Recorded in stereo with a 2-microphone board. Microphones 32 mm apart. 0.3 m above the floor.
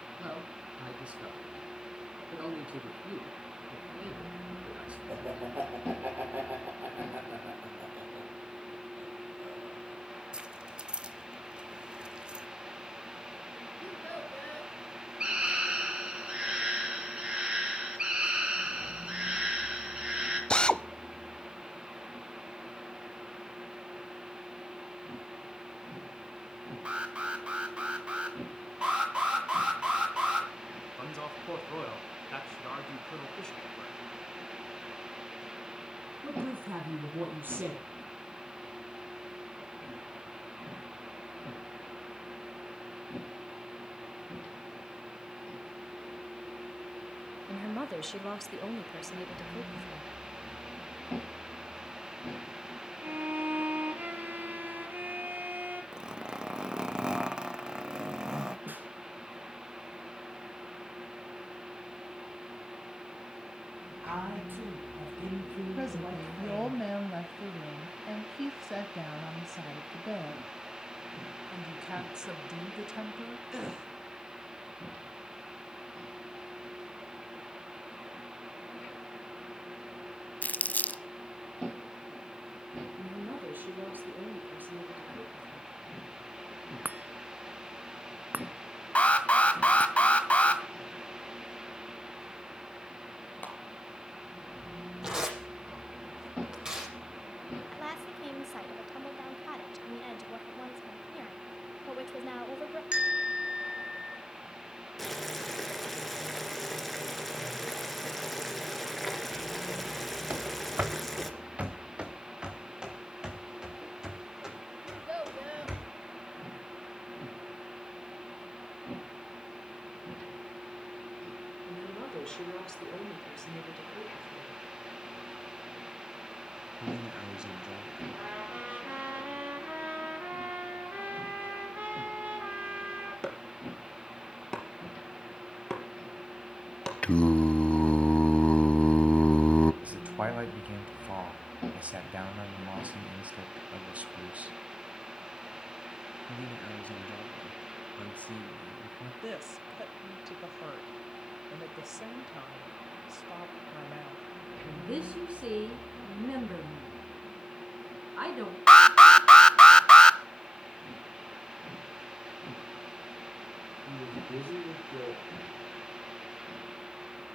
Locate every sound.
0.2 s a man speaking: 40° right (ahead or behind), 3.5 m
5.1 s laughter: 85° right, 9 m
10.3 s keys jangling: 30° right (ahead or behind), 1.1 m
13.8 s a child speaking: 50° left (ahead or behind), 4 m
15.2 s a scream: 30° right (ahead or behind), 6.5 m
20.5 s a drill: 30° left (ahead or behind), 0.7 m
26.9 s an alarm: 35° right (ahead or behind), 2.5 m
28.8 s an alarm: 30° right (ahead or behind), 7 m
31.0 s a man speaking: 20° left (ahead or behind), 3 m
36.2 s a woman speaking: 80° right, 8.5 m
47.5 s a woman speaking: 5° left (ahead or behind), 1.2 m
53.0 s a violin: 80° right, 2.5 m
55.9 s a zipper: 25° right (ahead or behind), 1.3 m
58.7 s a snare drum: 75° right (ahead or behind), 2 m
64.0 s a man speaking: 85° right, 8.5 m
65.8 s a woman speaking: centre (ahead or behind), 1.3 m
71.5 s a woman speaking: 25° right (ahead or behind), 1.4 m
73.5 s a gasp: 15° right (ahead or behind), 3.5 m
80.4 s crumpling: 60° left (ahead or behind), 1.1 m
83.0 s a woman speaking: 75° right (ahead or behind), 4.5 m
86.8 s a chime: 70° right (ahead or behind), 0.7 m
89.0 s an alarm: 45° left (ahead or behind), 2.0 m
93.4 s a clap: 70° left (ahead or behind), 3.5 m
95.0 s tearing paper: 20° right (ahead or behind), 7 m
97.7 s a woman speaking: centre (ahead or behind), 1.5 m
102.9 s a bell: 35° right (ahead or behind), 5 m
105.0 s boiling: centre (ahead or behind), 2 m
110.3 s running footsteps: 80° right, 1.4 m; by 115.8 s 15° right (ahead or behind), 8.5 m
114.8 s a child speaking: 35° right (ahead or behind), 0.7 m
121.7 s a woman speaking: 20° left (ahead or behind), 5.5 m
126.8 s a man speaking: 25° right (ahead or behind), 2 m
128.1 s a trumpet: 65° right (ahead or behind), 5.5 m
133.2 s chopping: 15° left (ahead or behind), 3.5 m
137.0 s singing: 45° left (ahead or behind), 0.6 m
139.8 s a man speaking: 45° right (ahead or behind), 1.7 m
146.3 s a man speaking: 50° left (ahead or behind), 1.3 m
149.2 s a woman speaking: 10° right (ahead or behind), 1.0 m
154.6 s a woman speaking: 35° right (ahead or behind), 4 m
158.7 s an alarm: 25° left (ahead or behind), 0.7 m
163.9 s a man speaking: 80° right, 5 m